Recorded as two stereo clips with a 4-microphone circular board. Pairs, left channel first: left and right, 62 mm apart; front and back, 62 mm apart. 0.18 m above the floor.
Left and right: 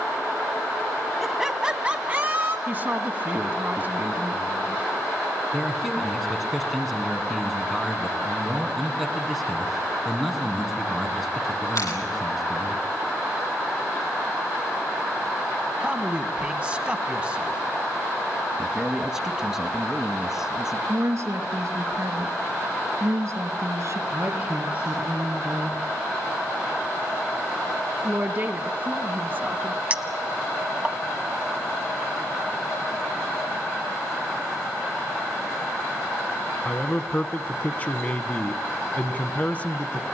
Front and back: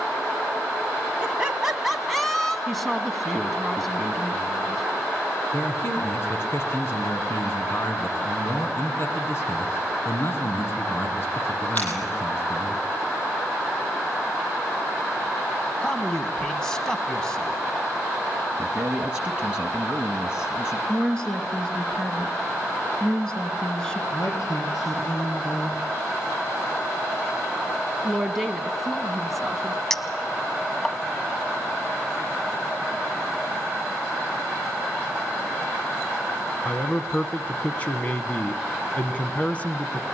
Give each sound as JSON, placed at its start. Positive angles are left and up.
{"t": 1.2, "sound": "laughter", "azimuth_deg": -175, "distance_m": 1.3}
{"t": 2.7, "sound": "a woman speaking", "azimuth_deg": -90, "distance_m": 1.7}
{"t": 5.5, "sound": "a man speaking", "azimuth_deg": 0, "distance_m": 2.0}
{"t": 11.8, "sound": "a camera shutter", "azimuth_deg": 60, "distance_m": 2.5}
{"t": 15.8, "sound": "a man speaking", "azimuth_deg": -60, "distance_m": 1.3}
{"t": 18.6, "sound": "a man speaking", "azimuth_deg": -150, "distance_m": 1.0}
{"t": 20.9, "sound": "a woman speaking", "azimuth_deg": -75, "distance_m": 2.5}
{"t": 24.1, "sound": "a woman speaking", "azimuth_deg": -25, "distance_m": 3.5}
{"t": 28.0, "sound": "a woman speaking", "azimuth_deg": -90, "distance_m": 1.2}
{"t": 29.9, "sound": "a clink", "azimuth_deg": -70, "distance_m": 0.6}
{"t": 36.6, "sound": "a man speaking", "azimuth_deg": 45, "distance_m": 1.3}